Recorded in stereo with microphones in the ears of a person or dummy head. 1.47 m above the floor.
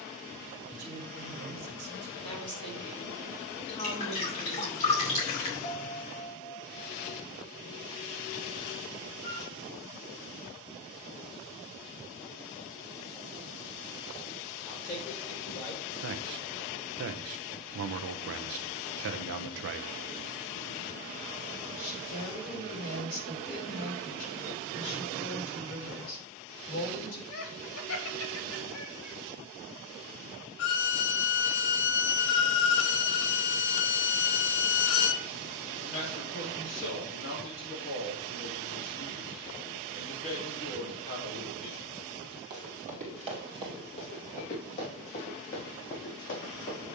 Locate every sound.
0.7 s a man speaking: 50° right (ahead or behind), 2 m
2.2 s a woman speaking: 25° left (ahead or behind), 2.5 m
3.8 s dripping: 35° left (ahead or behind), 2.5 m
5.6 s a piano: 50° left (ahead or behind), 4.5 m
9.2 s a flute: 45° left (ahead or behind), 4.5 m
14.7 s a man speaking: 25° left (ahead or behind), 2.5 m
16.0 s a man speaking: 65° right (ahead or behind), 0.7 m
21.8 s a woman speaking: 45° left (ahead or behind), 4.5 m
27.3 s laughter: 80° left, 2 m
30.6 s a violin: 70° left (ahead or behind), 0.7 m
35.8 s a man speaking: 45° left (ahead or behind), 3 m
42.5 s running footsteps: 50° right (ahead or behind), 3 m; by 43.8 s 15° right (ahead or behind), 2.5 m
44.0 s running footsteps: 35° left (ahead or behind), 2.5 m; by 46.9 s 45° left (ahead or behind), 4 m